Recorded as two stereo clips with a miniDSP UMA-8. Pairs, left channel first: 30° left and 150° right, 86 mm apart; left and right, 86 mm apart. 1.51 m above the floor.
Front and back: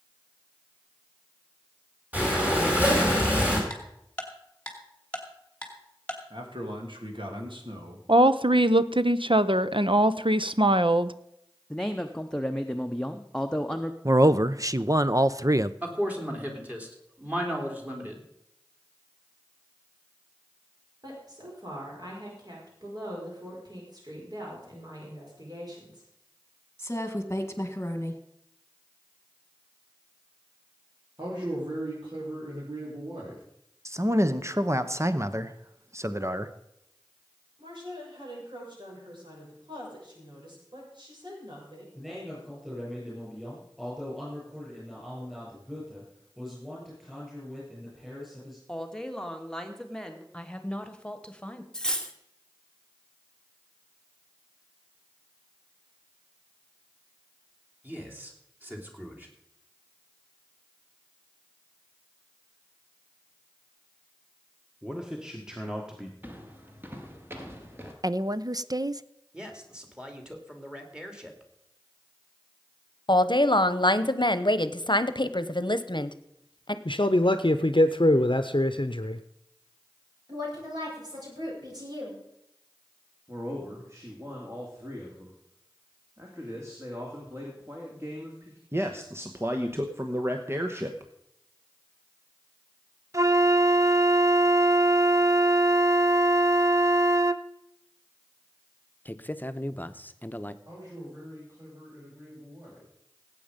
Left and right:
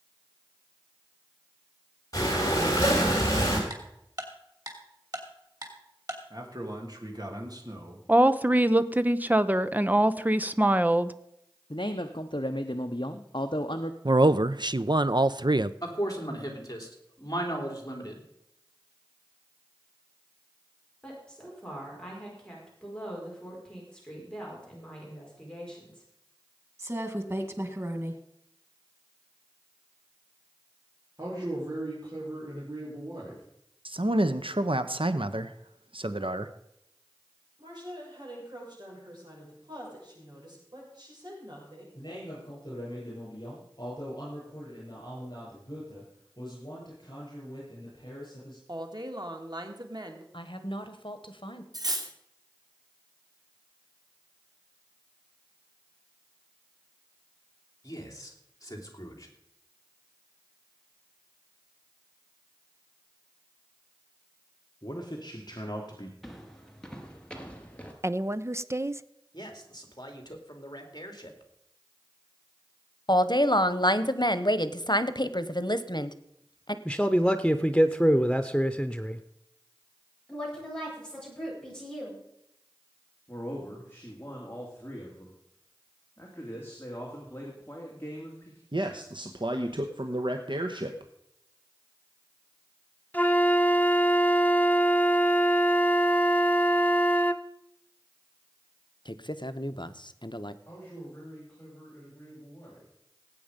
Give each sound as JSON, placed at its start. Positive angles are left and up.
{"t": 2.1, "sound": "breathing", "azimuth_deg": 135, "distance_m": 4.0}
{"t": 3.7, "sound": "ticking", "azimuth_deg": -45, "distance_m": 2.5}
{"t": 6.3, "sound": "a man speaking", "azimuth_deg": -135, "distance_m": 2.5}
{"t": 8.1, "sound": "a woman speaking", "azimuth_deg": -160, "distance_m": 0.7}
{"t": 11.7, "sound": "a man speaking", "azimuth_deg": 110, "distance_m": 0.7}
{"t": 14.1, "sound": "a man speaking", "azimuth_deg": -110, "distance_m": 0.5}
{"t": 15.8, "sound": "a man speaking", "azimuth_deg": 135, "distance_m": 3.5}
{"t": 21.0, "sound": "a woman speaking", "azimuth_deg": 170, "distance_m": 5.0}
{"t": 26.8, "sound": "a woman speaking", "azimuth_deg": -30, "distance_m": 1.9}
{"t": 31.2, "sound": "a man speaking", "azimuth_deg": -125, "distance_m": 4.0}
{"t": 33.9, "sound": "a man speaking", "azimuth_deg": -95, "distance_m": 0.8}
{"t": 37.6, "sound": "a woman speaking", "azimuth_deg": -125, "distance_m": 6.5}
{"t": 42.0, "sound": "a man speaking", "azimuth_deg": 125, "distance_m": 8.0}
{"t": 48.7, "sound": "a woman speaking", "azimuth_deg": -55, "distance_m": 1.7}
{"t": 50.3, "sound": "a woman speaking", "azimuth_deg": 105, "distance_m": 1.5}
{"t": 51.7, "sound": "cutlery clinking", "azimuth_deg": -55, "distance_m": 1.7}
{"t": 57.8, "sound": "a man speaking", "azimuth_deg": 140, "distance_m": 3.0}
{"t": 64.8, "sound": "a man speaking", "azimuth_deg": 125, "distance_m": 1.5}
{"t": 66.2, "sound": "footsteps", "azimuth_deg": 180, "distance_m": 1.6}
{"t": 68.0, "sound": "a woman speaking", "azimuth_deg": -135, "distance_m": 0.5}
{"t": 69.3, "sound": "a man speaking", "azimuth_deg": 130, "distance_m": 2.5}
{"t": 73.1, "sound": "a woman speaking", "azimuth_deg": 55, "distance_m": 0.8}
{"t": 76.8, "sound": "a man speaking", "azimuth_deg": 10, "distance_m": 0.7}
{"t": 80.3, "sound": "a woman speaking", "azimuth_deg": 170, "distance_m": 8.5}
{"t": 83.3, "sound": "a man speaking", "azimuth_deg": 150, "distance_m": 2.5}
{"t": 88.7, "sound": "a man speaking", "azimuth_deg": -95, "distance_m": 1.0}
{"t": 93.1, "sound": "a flute", "azimuth_deg": 160, "distance_m": 0.6}
{"t": 99.0, "sound": "a man speaking", "azimuth_deg": 95, "distance_m": 0.8}
{"t": 100.7, "sound": "a man speaking", "azimuth_deg": 155, "distance_m": 7.0}